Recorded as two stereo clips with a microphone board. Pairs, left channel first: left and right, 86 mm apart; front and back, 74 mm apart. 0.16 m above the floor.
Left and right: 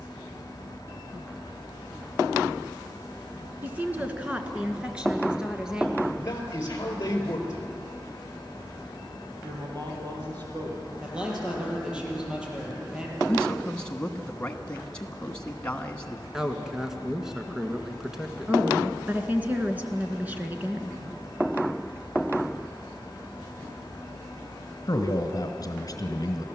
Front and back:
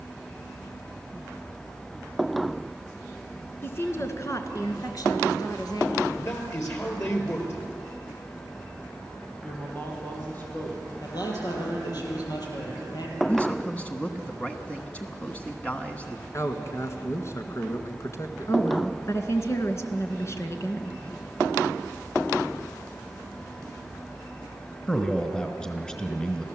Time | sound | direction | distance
3.6 | a woman speaking | 35° right | 1.7 m
6.2 | a man speaking | 40° left | 4 m
9.4 | a woman speaking | 60° right | 5.5 m
11.0 | a man speaking | 15° right | 5 m
13.3 | a man speaking | 35° left | 1.2 m
16.3 | a man speaking | 10° right | 1.8 m
18.5 | a woman speaking | 30° right | 1.8 m
24.9 | a man speaking | 75° left | 1.6 m